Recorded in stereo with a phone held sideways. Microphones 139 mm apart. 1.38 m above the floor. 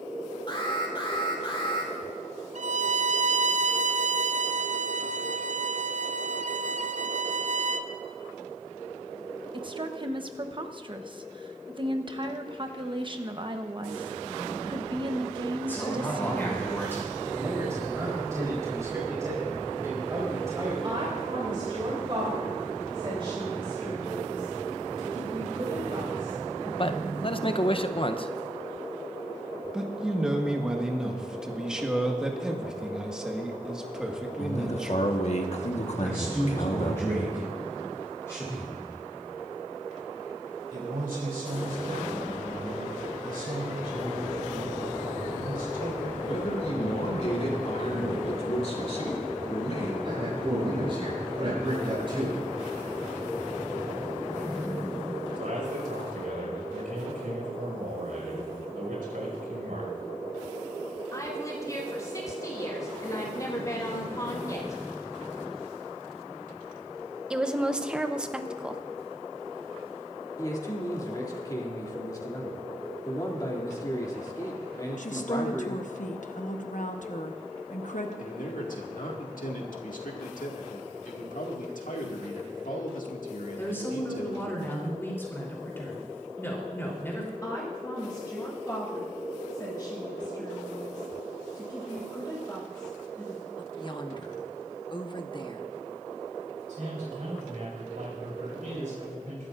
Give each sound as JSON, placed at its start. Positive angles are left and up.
{"t": 0.5, "sound": "an alarm", "side_deg": 35, "distance_m": 3.5}
{"t": 2.5, "sound": "a violin", "side_deg": -60, "distance_m": 0.5}
{"t": 9.5, "sound": "a woman speaking", "side_deg": -35, "distance_m": 1.0}
{"t": 15.6, "sound": "a man speaking", "side_deg": 15, "distance_m": 6.0}
{"t": 17.2, "sound": "a man speaking", "side_deg": -20, "distance_m": 3.5}
{"t": 20.8, "sound": "a woman speaking", "side_deg": -40, "distance_m": 3.5}
{"t": 26.8, "sound": "a man speaking", "side_deg": 40, "distance_m": 0.8}
{"t": 29.7, "sound": "a man speaking", "side_deg": -5, "distance_m": 1.6}
{"t": 34.4, "sound": "a man speaking", "side_deg": 55, "distance_m": 1.3}
{"t": 36.0, "sound": "a man speaking", "side_deg": 20, "distance_m": 5.5}
{"t": 40.7, "sound": "a man speaking", "side_deg": -85, "distance_m": 3.0}
{"t": 46.2, "sound": "a man speaking", "side_deg": 55, "distance_m": 3.5}
{"t": 50.0, "sound": "a man speaking", "side_deg": -40, "distance_m": 7.0}
{"t": 55.4, "sound": "a man speaking", "side_deg": -75, "distance_m": 5.5}
{"t": 61.1, "sound": "a woman speaking", "side_deg": 25, "distance_m": 4.5}
{"t": 67.3, "sound": "a woman speaking", "side_deg": -5, "distance_m": 0.8}
{"t": 70.4, "sound": "a man speaking", "side_deg": 30, "distance_m": 2.5}
{"t": 75.0, "sound": "a woman speaking", "side_deg": 65, "distance_m": 0.9}
{"t": 78.2, "sound": "a man speaking", "side_deg": 75, "distance_m": 2.0}
{"t": 83.6, "sound": "a woman speaking", "side_deg": 15, "distance_m": 3.5}
{"t": 87.4, "sound": "a woman speaking", "side_deg": 15, "distance_m": 5.5}
{"t": 93.6, "sound": "a woman speaking", "side_deg": 35, "distance_m": 1.1}
{"t": 96.7, "sound": "a man speaking", "side_deg": -65, "distance_m": 4.0}